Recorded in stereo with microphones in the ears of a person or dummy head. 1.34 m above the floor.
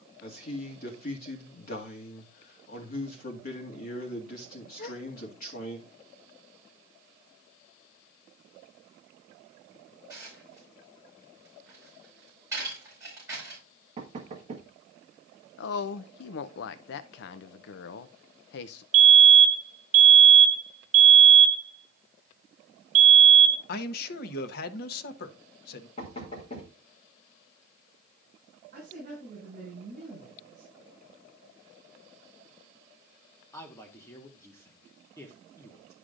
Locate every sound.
0.2 s a man speaking: 55° left (ahead or behind), 2 m
4.8 s a gasp: 55° left (ahead or behind), 1.5 m
10.1 s dishes clattering: 15° right (ahead or behind), 5 m
14.0 s knocking: 40° right (ahead or behind), 1.7 m
15.6 s a woman speaking: 75° left (ahead or behind), 0.6 m
18.9 s a fire alarm: 35° right (ahead or behind), 1.2 m
23.7 s a man speaking: 60° left (ahead or behind), 0.9 m
26.0 s knocking: 35° left (ahead or behind), 3 m
28.7 s a woman speaking: 55° right (ahead or behind), 5.5 m
33.5 s a man speaking: 15° left (ahead or behind), 1.5 m